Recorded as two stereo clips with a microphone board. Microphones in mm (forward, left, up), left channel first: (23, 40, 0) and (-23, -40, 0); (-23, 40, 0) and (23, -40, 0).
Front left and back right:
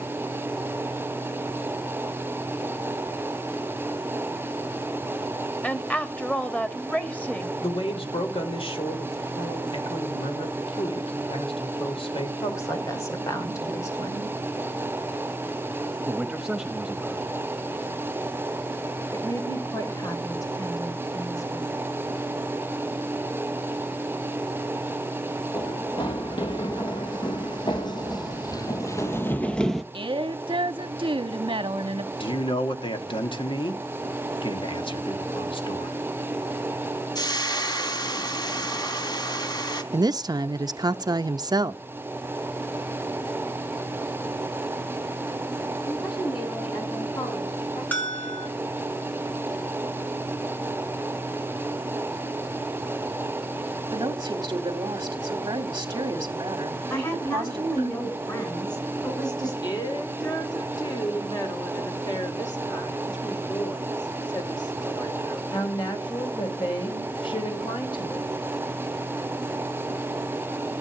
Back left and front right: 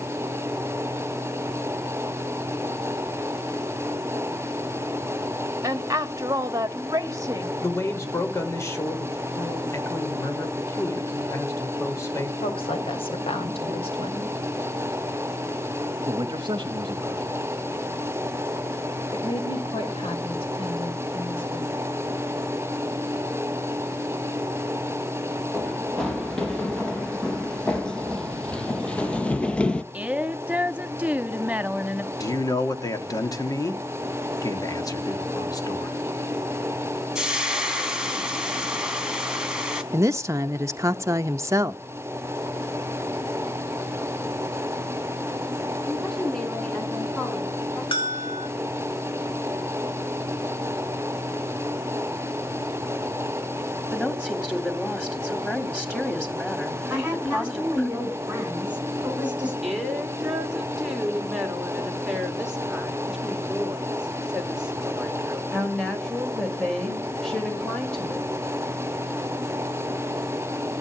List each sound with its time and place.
5.6 s a woman speaking: 10° right, 1.9 m
7.6 s a man speaking: 60° left, 3.5 m
12.4 s a woman speaking: 115° left, 5 m
16.1 s a man speaking: 35° right, 1.2 m
19.1 s a woman speaking: 110° left, 4.5 m
25.5 s running footsteps: 35° left, 3 m; by 29.8 s 155° left, 0.8 m
29.9 s a woman speaking: 135° right, 1.2 m
32.2 s a man speaking: 75° left, 1.8 m
37.1 s frying: 20° left, 2 m
39.9 s a woman speaking: 105° right, 0.7 m
45.9 s a woman speaking: 35° left, 8 m
47.9 s a bell: 135° left, 3 m
53.9 s a woman speaking: 165° right, 2.5 m
56.9 s a woman speaking: 15° left, 9.5 m
59.6 s a woman speaking: 20° left, 3 m
65.5 s a woman speaking: 35° left, 4 m